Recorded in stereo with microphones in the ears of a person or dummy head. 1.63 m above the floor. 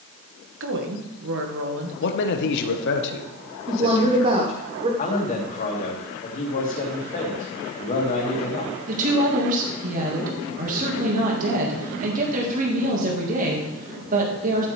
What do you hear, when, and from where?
0.6 s a woman speaking: 65° right (ahead or behind), 1.7 m
2.0 s a man speaking: 65° left (ahead or behind), 1.4 m
3.7 s a woman speaking: 35° right (ahead or behind), 1.4 m
5.0 s a man speaking: 40° left (ahead or behind), 2.5 m
8.9 s a woman speaking: 45° right (ahead or behind), 2 m